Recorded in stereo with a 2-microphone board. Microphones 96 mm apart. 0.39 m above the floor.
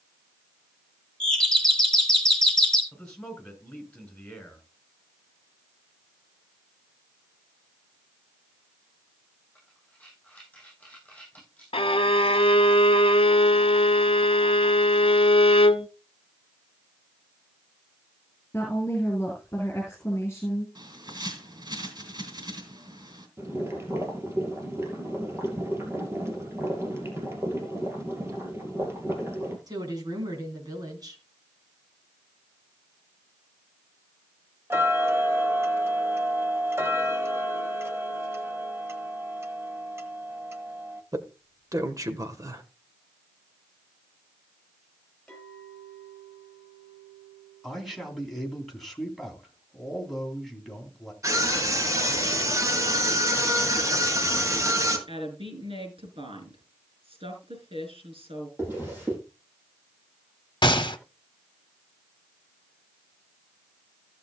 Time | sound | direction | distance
1.2 | a doorbell | 10° left (ahead or behind) | 2.5 m
2.9 | a man speaking | 10° left (ahead or behind) | 4.5 m
9.6 | breathing | 15° left (ahead or behind) | 8 m
11.7 | a violin | 70° left (ahead or behind) | 0.5 m
18.5 | a woman speaking | 25° left (ahead or behind) | 3 m
20.8 | a bird | 45° right (ahead or behind) | 2.5 m
23.4 | boiling | 25° right (ahead or behind) | 2.5 m
29.7 | a woman speaking | 40° right (ahead or behind) | 4 m
34.7 | ticking | 25° right (ahead or behind) | 1.1 m
41.1 | a man speaking | 35° right (ahead or behind) | 1.3 m
45.3 | a clink | 5° left (ahead or behind) | 6 m
47.6 | a man speaking | centre (ahead or behind) | 3 m
51.2 | a scream | 35° right (ahead or behind) | 6.5 m
55.1 | a woman speaking | 75° right (ahead or behind) | 5.5 m
58.6 | a zipper | 20° right (ahead or behind) | 9.5 m
60.6 | a gunshot | 55° left (ahead or behind) | 0.9 m